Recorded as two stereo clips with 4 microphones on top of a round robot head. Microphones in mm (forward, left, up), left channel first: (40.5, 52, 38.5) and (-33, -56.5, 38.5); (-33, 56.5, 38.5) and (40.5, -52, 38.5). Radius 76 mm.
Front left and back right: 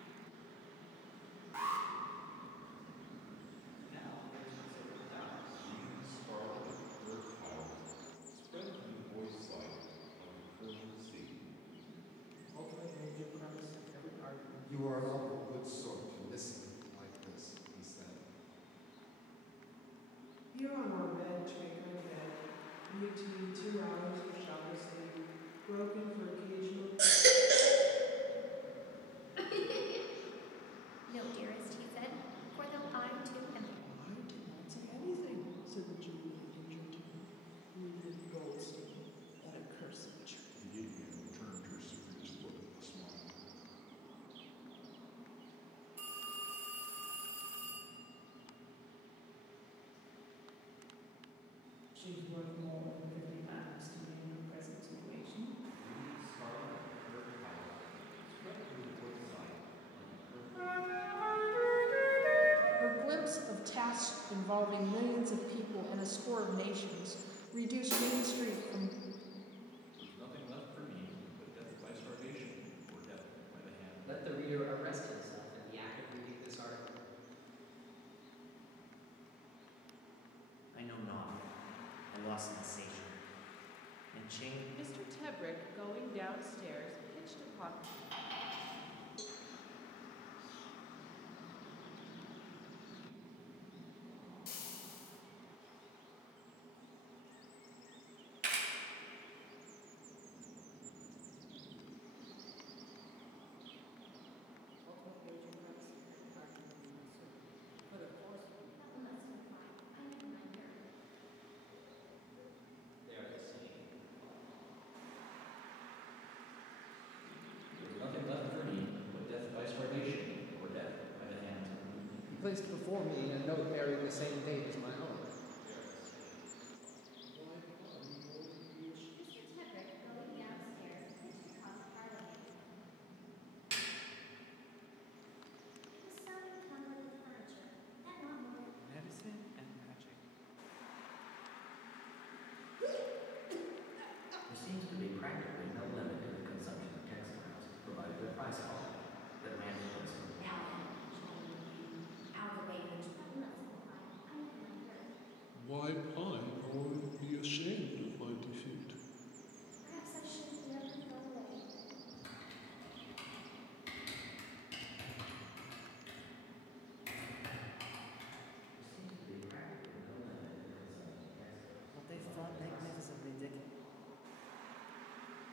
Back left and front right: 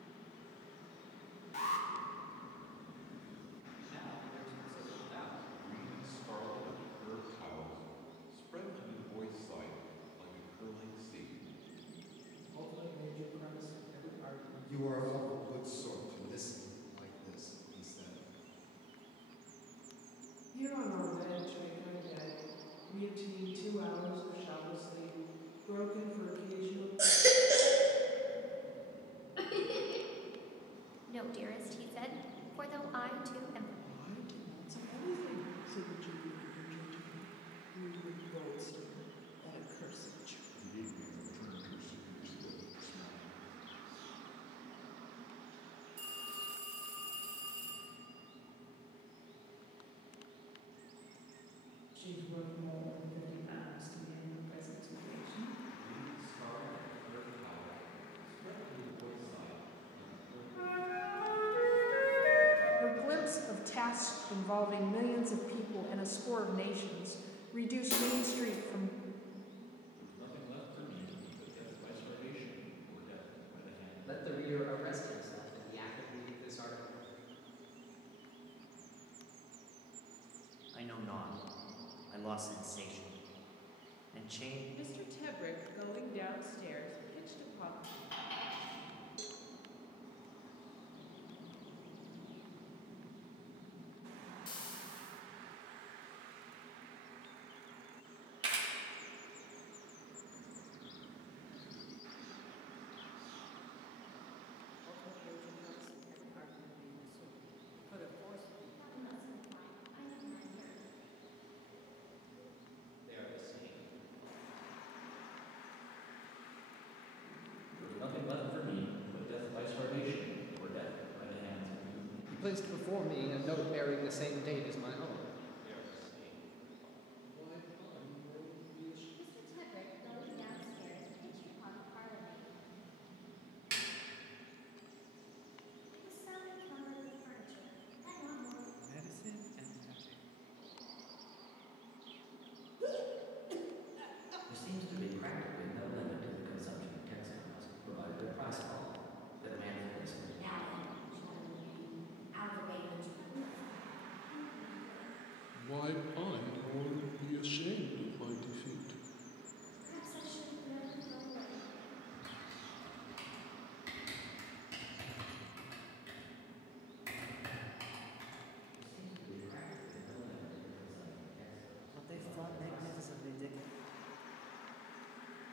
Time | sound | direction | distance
1.5 | an alarm | 165° left | 0.5 m
3.9 | a man speaking | 35° left | 1.3 m
5.5 | a man speaking | 150° right | 1.7 m
12.4 | a man speaking | 20° right | 2.5 m
14.7 | a man speaking | 125° left | 1.4 m
20.5 | a woman speaking | 75° left | 1.2 m
27.0 | a baby crying | 125° right | 0.6 m
29.4 | laughter | 65° left | 0.6 m
31.1 | a woman speaking | 35° left | 0.7 m
33.8 | a woman speaking | 90° left | 0.8 m
40.5 | a man speaking | 145° left | 0.8 m
46.0 | a phone ringing | 50° right | 1.6 m
52.0 | a woman speaking | 80° right | 2 m
55.7 | a man speaking | 50° right | 1.4 m
60.5 | a flute | 150° left | 0.9 m
62.8 | a woman speaking | 170° right | 0.6 m
67.9 | breaking glass | 165° left | 0.8 m
70.0 | a man speaking | 150° left | 1.4 m
74.0 | a man speaking | 165° right | 1.5 m
80.7 | a man speaking | 35° left | 0.9 m
84.7 | a woman speaking | 145° left | 0.6 m
87.8 | a dropped coin | 165° right | 2 m
89.2 | a cowbell | 30° right | 0.6 m
94.5 | frying | 65° left | 0.6 m
98.4 | a camera shutter | 105° right | 1.0 m
104.7 | a man speaking | 145° right | 1.0 m
108.8 | a woman speaking | 80° left | 1.9 m
113.1 | a man speaking | 70° right | 1.5 m
117.8 | a man speaking | 165° right | 2.5 m
122.3 | a man speaking | 45° left | 0.6 m
125.6 | a man speaking | 145° right | 1.5 m
127.2 | a woman speaking | 170° right | 2 m
129.2 | a woman speaking | 70° left | 0.6 m
133.7 | a snare drum | 75° right | 1.4 m
135.9 | a woman speaking | 170° right | 1.5 m
138.8 | a man speaking | 30° right | 0.5 m
142.8 | a shout | 105° right | 0.8 m
144.5 | a man speaking | 20° right | 1.9 m
150.4 | a woman speaking | 80° right | 2 m
153.2 | a woman speaking | 165° left | 1.6 m
155.5 | a woman speaking | 80° left | 0.5 m
159.8 | a woman speaking | 125° left | 1.5 m
162.1 | typing on a keyboard | 15° left | 1.0 m
168.8 | a man speaking | 65° left | 2 m
171.9 | a man speaking | straight ahead | 0.7 m